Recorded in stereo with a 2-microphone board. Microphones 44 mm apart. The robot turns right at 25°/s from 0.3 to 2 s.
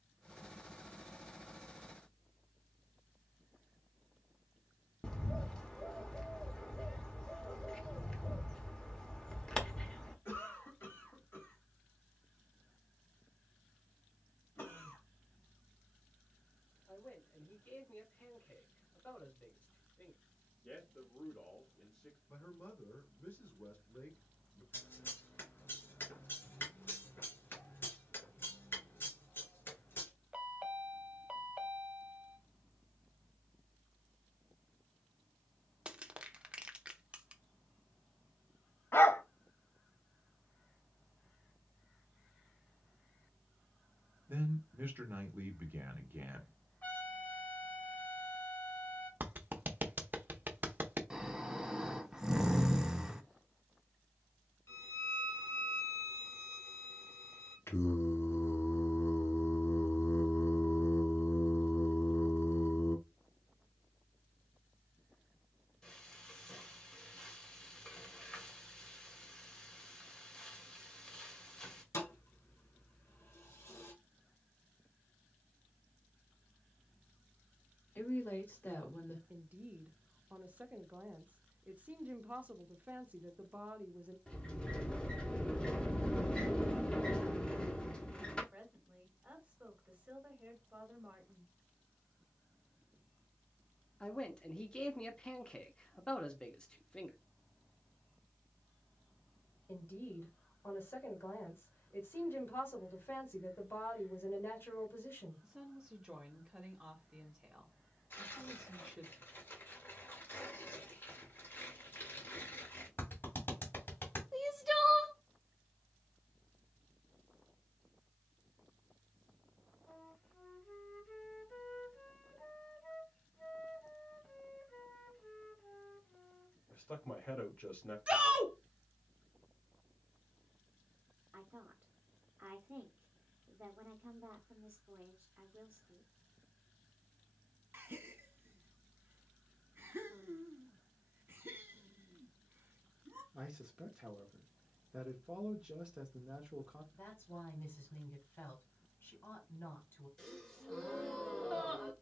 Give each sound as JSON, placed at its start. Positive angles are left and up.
{"t": 5.0, "sound": "a bird", "side_deg": 20, "distance_m": 1.0}
{"t": 10.2, "sound": "a cough", "side_deg": 60, "distance_m": 2.0}
{"t": 16.9, "sound": "a man speaking", "side_deg": 40, "distance_m": 2.0}
{"t": 20.6, "sound": "a man speaking", "side_deg": 25, "distance_m": 1.0}
{"t": 22.3, "sound": "a man speaking", "side_deg": 55, "distance_m": 1.9}
{"t": 24.7, "sound": "scissors", "side_deg": 55, "distance_m": 2.5}
{"t": 30.3, "sound": "a chime", "side_deg": -25, "distance_m": 0.6}
{"t": 35.9, "sound": "crushing", "side_deg": -25, "distance_m": 0.6}
{"t": 38.9, "sound": "a dog barking", "side_deg": 55, "distance_m": 0.5}
{"t": 44.3, "sound": "a man speaking", "side_deg": -50, "distance_m": 1.1}
{"t": 46.8, "sound": "a trumpet", "side_deg": 40, "distance_m": 1.7}
{"t": 49.2, "sound": "a clap", "side_deg": -45, "distance_m": 0.7}
{"t": 51.1, "sound": "snoring", "side_deg": -15, "distance_m": 0.8}
{"t": 54.7, "sound": "a violin", "side_deg": 85, "distance_m": 2.0}
{"t": 57.7, "sound": "singing", "side_deg": 75, "distance_m": 1.0}
{"t": 65.8, "sound": "frying", "side_deg": 20, "distance_m": 1.6}
{"t": 71.9, "sound": "a thud", "side_deg": 85, "distance_m": 1.7}
{"t": 78.0, "sound": "a woman speaking", "side_deg": 45, "distance_m": 1.8}
{"t": 79.3, "sound": "a woman speaking", "side_deg": -35, "distance_m": 0.8}
{"t": 84.3, "sound": "a sliding door", "side_deg": 20, "distance_m": 1.3}
{"t": 88.5, "sound": "a woman speaking", "side_deg": -35, "distance_m": 1.7}
{"t": 94.0, "sound": "a man speaking", "side_deg": 20, "distance_m": 0.8}
{"t": 99.7, "sound": "a woman speaking", "side_deg": 60, "distance_m": 1.8}
{"t": 105.4, "sound": "a woman speaking", "side_deg": -20, "distance_m": 1.1}
{"t": 108.1, "sound": "tearing paper", "side_deg": 55, "distance_m": 2.5}
{"t": 113.0, "sound": "a clap", "side_deg": 55, "distance_m": 2.5}
{"t": 114.3, "sound": "crying", "side_deg": 0, "distance_m": 0.5}
{"t": 119.9, "sound": "a flute", "side_deg": 10, "distance_m": 0.7}
{"t": 126.7, "sound": "a man speaking", "side_deg": 35, "distance_m": 1.9}
{"t": 128.1, "sound": "a shout", "side_deg": -25, "distance_m": 1.4}
{"t": 131.3, "sound": "a woman speaking", "side_deg": -45, "distance_m": 1.1}
{"t": 137.7, "sound": "a gasp", "side_deg": -60, "distance_m": 0.7}
{"t": 143.3, "sound": "a man speaking", "side_deg": -20, "distance_m": 1.0}
{"t": 146.9, "sound": "a woman speaking", "side_deg": 55, "distance_m": 2.0}
{"t": 150.2, "sound": "a gasp", "side_deg": 15, "distance_m": 1.6}